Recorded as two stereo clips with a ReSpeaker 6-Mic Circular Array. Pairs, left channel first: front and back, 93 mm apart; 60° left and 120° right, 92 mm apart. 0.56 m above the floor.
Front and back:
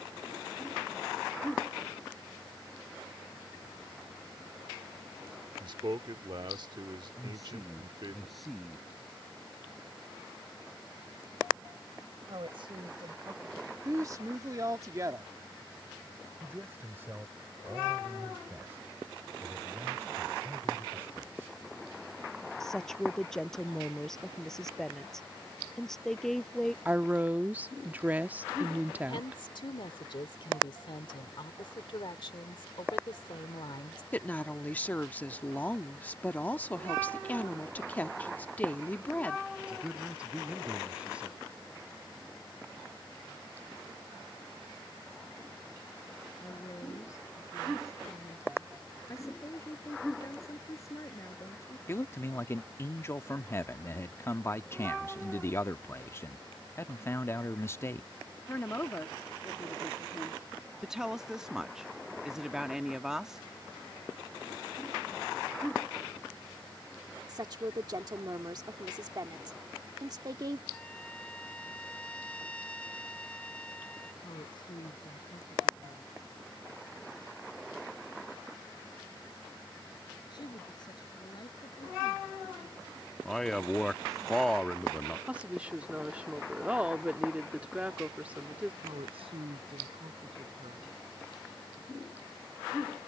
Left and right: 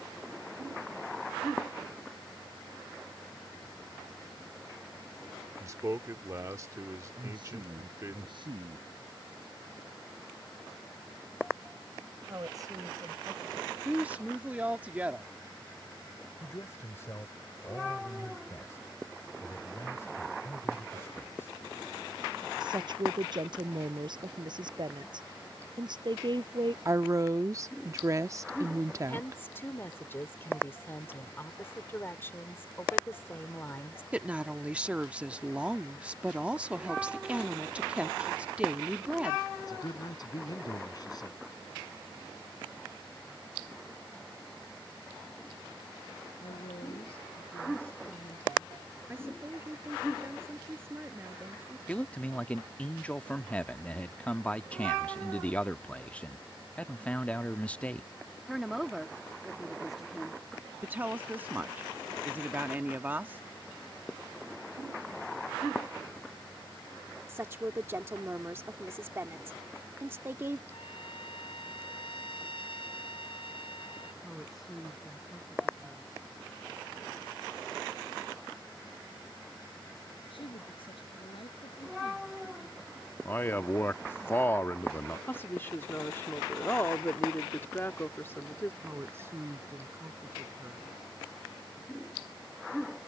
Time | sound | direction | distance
5.6 | a man speaking | 170° right | ?
7.2 | a man speaking | 90° right | ?
12.3 | a woman speaking | 165° right | ?
13.8 | a woman speaking | 175° left | ?
16.4 | a man speaking | 115° left | ?
22.6 | a woman speaking | 85° right | ?
26.9 | a woman speaking | 120° right | ?
29.1 | a woman speaking | straight ahead | ?
34.1 | a woman speaking | 55° right | ?
39.6 | a man speaking | 100° left | ?
46.4 | a woman speaking | 55° left | ?
49.1 | a woman speaking | 55° right | ?
51.9 | a man speaking | straight ahead | ?
58.5 | a woman speaking | 30° right | ?
60.8 | a woman speaking | 105° right | ?
67.3 | a woman speaking | 175° right | ?
70.7 | a trumpet | 75° left | ?
74.2 | a woman speaking | 35° right | ?
80.3 | a woman speaking | 40° left | ?
83.2 | a man speaking | 80° left | ?
85.3 | a woman speaking | 110° left | ?
88.8 | a woman speaking | 175° left | ?